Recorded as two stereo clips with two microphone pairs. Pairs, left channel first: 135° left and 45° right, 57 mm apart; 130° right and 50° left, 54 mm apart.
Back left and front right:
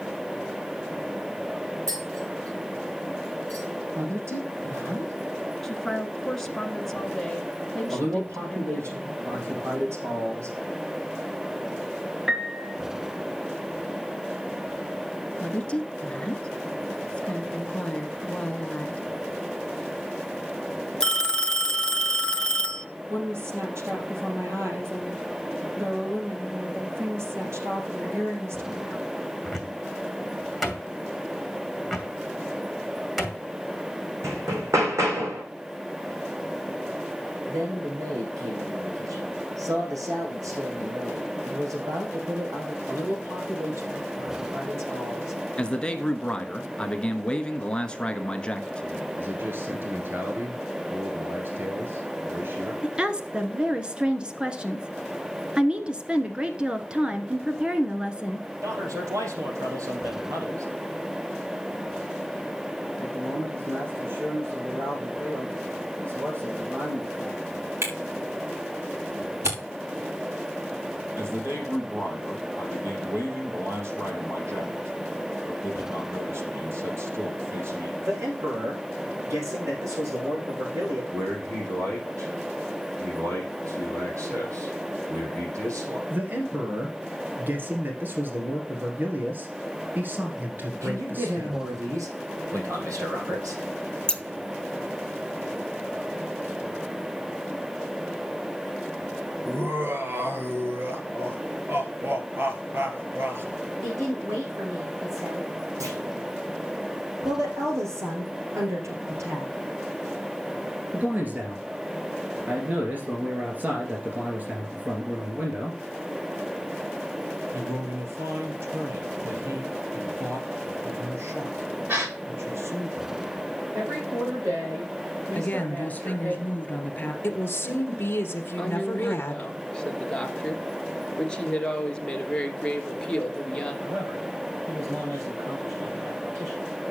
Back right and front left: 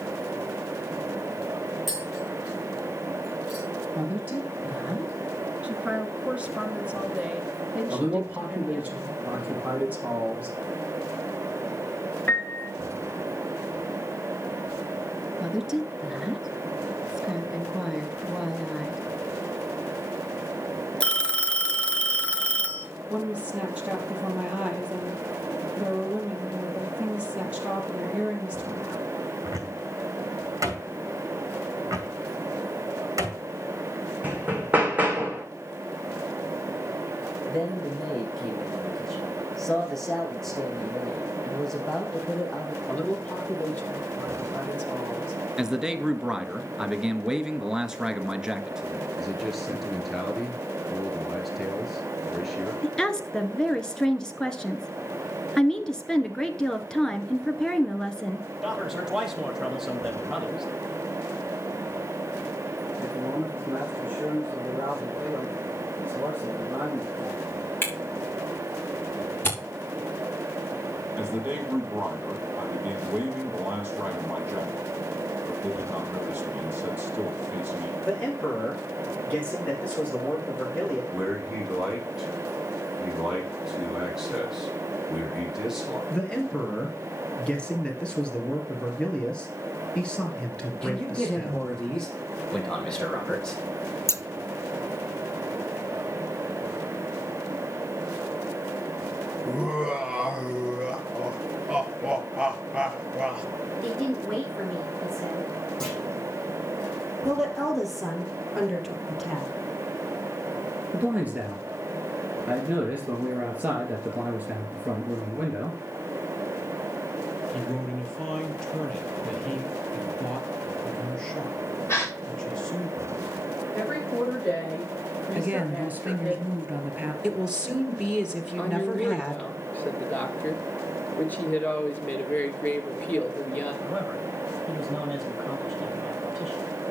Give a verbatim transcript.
She filed correspondence all day. A little population occupied its halls. Mother did that? Scott inquired, wide-eyed. One was snatched out before my eyes, and there were women who had their things snatched off and their earrings taken out. Then the maid came into the kitchen, saw the salad still in the middle, and was about to put it on a little population on its arms. As the day grew brighter, I began waving the last rag of my jacket. Is it just sentimentality, old wives' tales, ratio? You ask the very strangest questions. I mean to spend a great deal of time in preparing the lesson. Daughters are twice more troublesome than mothers. At the moment, the master shows that the loud and clear. It's what's in the mind. As the day grew brighter, I began waving the last rag of my jacket. But they did not notice me and sat still to face me. The Emperor, guessing that this was the work of Virgilia. Where he liked, he liked to access. Where he disliked. The Emperor, guessing that this was the work of Virgilius, besought him to break the spell. Can you get him more of these? Went on Mister Roberts. They didn't wait for me, he said. Well, the eldest son undertook the task. The blind's down. I had noticed when we were outside that the blind was down at the front room window. And when we find turning the heat and the block and the shot, which is soon. Every quarter day, again, those fingers moved on the path. It will soon be as if you never had. Now, said the doctor, which he had always made a very grave appeal to the young. However, he was known as an accomplished mathematician.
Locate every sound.
1.9 s tapping: 40° right, 6 m
4.0 s a woman speaking: 10° right, 4.5 m
5.6 s a woman speaking: 65° left, 1.5 m
7.9 s a man speaking: 10° right, 4 m
12.3 s a piano: 120° right, 1.7 m
15.4 s a woman speaking: 115° left, 1.1 m
21.0 s a phone ringing: 165° right, 1.0 m
23.1 s a woman speaking: 15° right, 3 m
29.4 s a cupboard door: 40° left, 2 m
34.2 s hammering: 15° right, 2.5 m
37.5 s a man speaking: 50° right, 5 m
42.9 s a man speaking: 70° right, 3.5 m
45.6 s a man speaking: 105° left, 1.1 m
49.2 s a man speaking: 45° right, 1.6 m
52.8 s a woman speaking: 80° right, 1.1 m
58.6 s a man speaking: 30° right, 3 m
63.0 s a man speaking: 5° right, 2.5 m
67.8 s a camera shutter: 75° right, 3.5 m
71.2 s a man speaking: 5° right, 4 m
78.0 s a man speaking: 65° right, 7 m
81.1 s a man speaking: 30° right, 4.5 m
86.1 s a man speaking: 70° right, 2 m
90.8 s a man speaking: 55° right, 4 m
94.1 s scissors: 155° right, 0.7 m
99.5 s laughter: 15° right, 1.8 m
103.8 s a woman speaking: 50° right, 6.5 m
105.8 s a clunk: 55° right, 5.5 m
107.2 s a woman speaking: 40° right, 2.5 m
110.9 s a man speaking: straight ahead, 2.5 m
117.5 s a man speaking: 60° right, 2 m
121.9 s a gasp: 85° right, 4.5 m
123.7 s a woman speaking: 55° right, 5.5 m
125.3 s a woman speaking: 90° left, 1.6 m
127.2 s a woman speaking: 125° left, 1.6 m
128.6 s a woman speaking: 160° right, 1.7 m
133.8 s a man speaking: 45° right, 7 m